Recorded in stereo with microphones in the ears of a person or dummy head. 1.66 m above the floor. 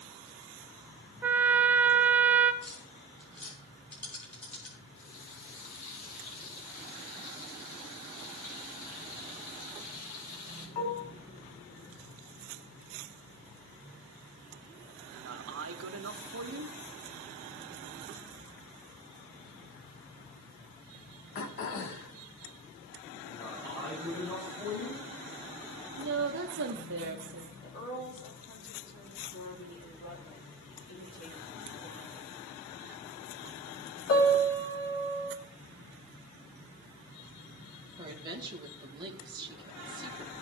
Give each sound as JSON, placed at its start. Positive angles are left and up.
{"t": 1.2, "sound": "a trumpet", "side_deg": -5, "distance_m": 0.9}
{"t": 2.6, "sound": "tapping", "side_deg": 20, "distance_m": 5.5}
{"t": 5.0, "sound": "a running tap", "side_deg": 55, "distance_m": 5.5}
{"t": 10.8, "sound": "dishes clattering", "side_deg": 35, "distance_m": 3.0}
{"t": 15.1, "sound": "a man speaking", "side_deg": -75, "distance_m": 1.0}
{"t": 21.4, "sound": "throat clearing", "side_deg": 50, "distance_m": 1.7}
{"t": 23.2, "sound": "a man speaking", "side_deg": 30, "distance_m": 7.5}
{"t": 26.0, "sound": "a woman speaking", "side_deg": -65, "distance_m": 1.1}
{"t": 27.6, "sound": "a woman speaking", "side_deg": 60, "distance_m": 4.0}
{"t": 34.1, "sound": "a piano", "side_deg": 55, "distance_m": 2.5}
{"t": 38.0, "sound": "a woman speaking", "side_deg": -20, "distance_m": 1.9}